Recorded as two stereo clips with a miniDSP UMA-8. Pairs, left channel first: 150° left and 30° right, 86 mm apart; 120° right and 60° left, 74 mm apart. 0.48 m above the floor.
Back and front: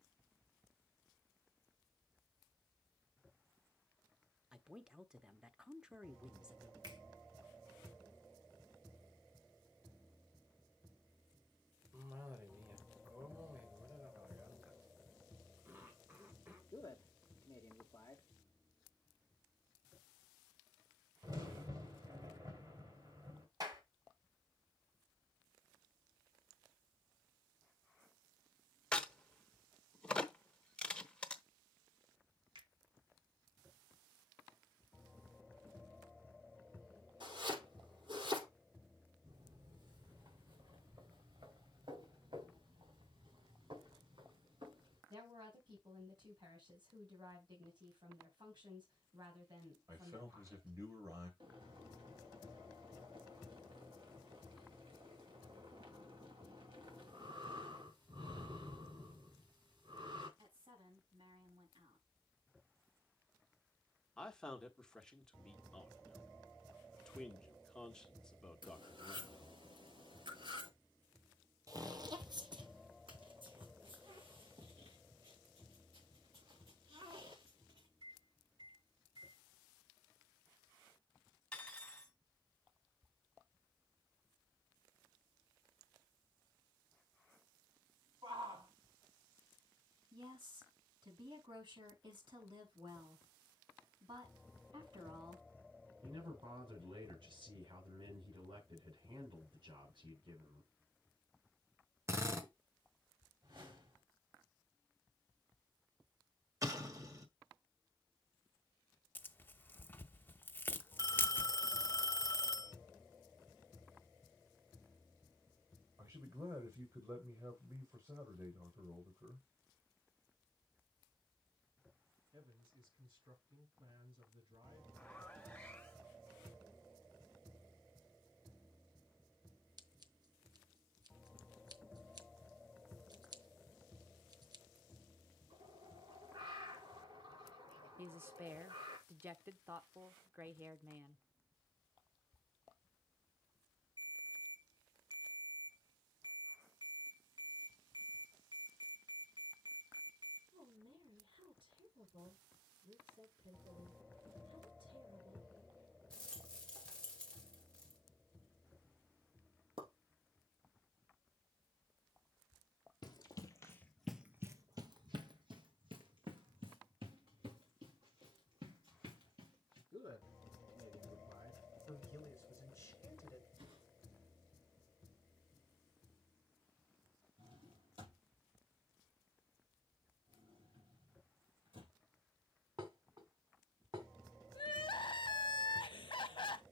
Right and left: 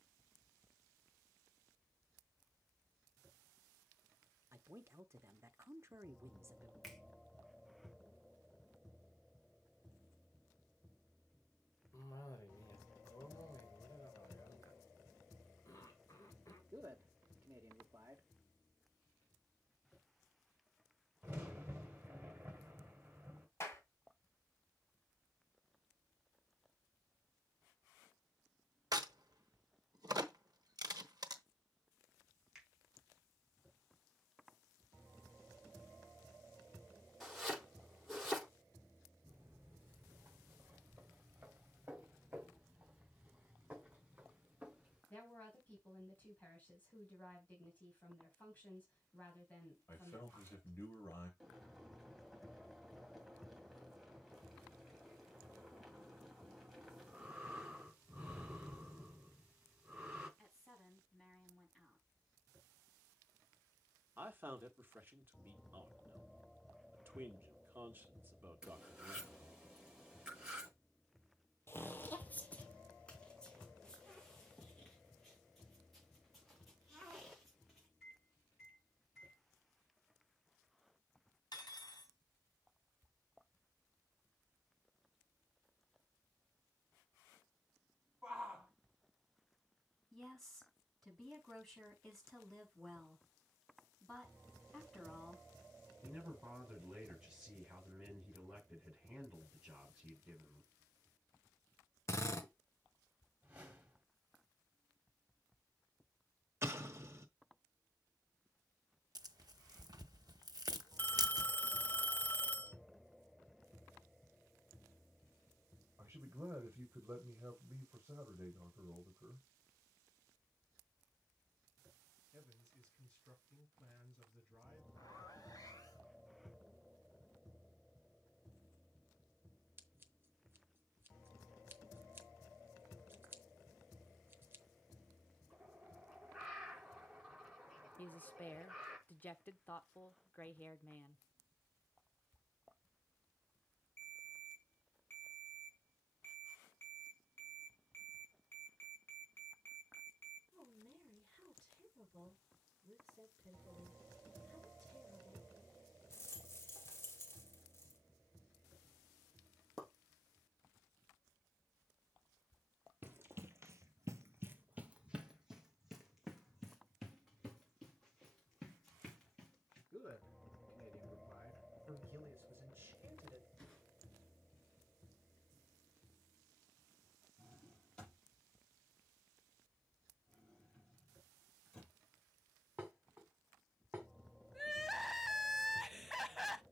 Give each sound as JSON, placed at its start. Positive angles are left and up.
{"t": 4.5, "sound": "a man speaking", "azimuth_deg": 45, "distance_m": 1.0}
{"t": 6.8, "sound": "a finger snap", "azimuth_deg": -35, "distance_m": 1.7}
{"t": 11.9, "sound": "a cough", "azimuth_deg": -90, "distance_m": 2.0}
{"t": 16.7, "sound": "a man speaking", "azimuth_deg": 110, "distance_m": 1.1}
{"t": 21.2, "sound": "a crack", "azimuth_deg": 0, "distance_m": 2.5}
{"t": 23.6, "sound": "a clap", "azimuth_deg": -70, "distance_m": 2.0}
{"t": 28.9, "sound": "a crack", "azimuth_deg": 75, "distance_m": 1.0}
{"t": 32.5, "sound": "a finger snap", "azimuth_deg": -25, "distance_m": 3.0}
{"t": 37.2, "sound": "chopping", "azimuth_deg": -25, "distance_m": 5.5}
{"t": 39.3, "sound": "footsteps", "azimuth_deg": 0, "distance_m": 1.5}
{"t": 45.1, "sound": "a woman speaking", "azimuth_deg": -55, "distance_m": 2.5}
{"t": 49.9, "sound": "a man speaking", "azimuth_deg": -70, "distance_m": 2.5}
{"t": 51.4, "sound": "boiling", "azimuth_deg": -30, "distance_m": 2.0}
{"t": 56.8, "sound": "breathing", "azimuth_deg": -15, "distance_m": 3.5}
{"t": 60.4, "sound": "a woman speaking", "azimuth_deg": -35, "distance_m": 4.5}
{"t": 64.2, "sound": "a man speaking", "azimuth_deg": 80, "distance_m": 1.2}
{"t": 68.6, "sound": "cutlery clinking", "azimuth_deg": -20, "distance_m": 5.0}
{"t": 71.7, "sound": "footsteps", "azimuth_deg": -70, "distance_m": 0.9}
{"t": 78.0, "sound": "a microwave", "azimuth_deg": -25, "distance_m": 5.0}
{"t": 81.5, "sound": "cutlery clinking", "azimuth_deg": -135, "distance_m": 2.5}
{"t": 88.2, "sound": "a shout", "azimuth_deg": -25, "distance_m": 3.0}
{"t": 90.1, "sound": "a woman speaking", "azimuth_deg": -35, "distance_m": 4.5}
{"t": 96.0, "sound": "a man speaking", "azimuth_deg": -20, "distance_m": 4.0}
{"t": 102.1, "sound": "a drill", "azimuth_deg": -80, "distance_m": 1.2}
{"t": 103.4, "sound": "a whoosh", "azimuth_deg": -10, "distance_m": 2.0}
{"t": 106.6, "sound": "an explosion", "azimuth_deg": 15, "distance_m": 1.0}
{"t": 109.2, "sound": "tearing paper", "azimuth_deg": 85, "distance_m": 0.8}
{"t": 111.0, "sound": "a phone ringing", "azimuth_deg": -175, "distance_m": 0.6}
{"t": 116.0, "sound": "a man speaking", "azimuth_deg": 10, "distance_m": 1.8}
{"t": 122.3, "sound": "a man speaking", "azimuth_deg": -45, "distance_m": 5.0}
{"t": 125.0, "sound": "a zipper", "azimuth_deg": -130, "distance_m": 2.5}
{"t": 129.8, "sound": "scissors", "azimuth_deg": 5, "distance_m": 0.8}
{"t": 135.5, "sound": "a bird", "azimuth_deg": -25, "distance_m": 4.0}
{"t": 138.0, "sound": "a woman speaking", "azimuth_deg": -75, "distance_m": 0.8}
{"t": 144.0, "sound": "a ringtone", "azimuth_deg": -65, "distance_m": 3.5}
{"t": 150.5, "sound": "a woman speaking", "azimuth_deg": -35, "distance_m": 5.5}
{"t": 156.1, "sound": "a rattle", "azimuth_deg": -140, "distance_m": 1.6}
{"t": 159.8, "sound": "a pop", "azimuth_deg": -35, "distance_m": 3.0}
{"t": 163.0, "sound": "running footsteps", "azimuth_deg": 120, "distance_m": 1.1}
{"t": 169.9, "sound": "a man speaking", "azimuth_deg": -45, "distance_m": 4.5}
{"t": 171.9, "sound": "a man speaking", "azimuth_deg": 115, "distance_m": 1.7}
{"t": 173.6, "sound": "a whoosh", "azimuth_deg": -40, "distance_m": 3.5}
{"t": 177.4, "sound": "a drawer", "azimuth_deg": -40, "distance_m": 4.5}
{"t": 182.8, "sound": "dishes clattering", "azimuth_deg": -10, "distance_m": 2.0}
{"t": 184.5, "sound": "crying", "azimuth_deg": 145, "distance_m": 0.5}